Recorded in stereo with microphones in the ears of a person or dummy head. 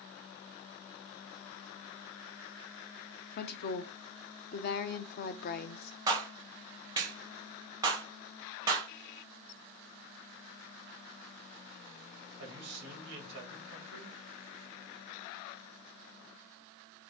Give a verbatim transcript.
twenty-four. Bavarian fried brains. Have you seen The Enchanted Country?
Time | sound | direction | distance
3.4 | a woman speaking | 60° left (ahead or behind) | 0.5 m
6.1 | a clap | 25° right (ahead or behind) | 0.9 m
12.4 | a man speaking | 70° right (ahead or behind) | 2 m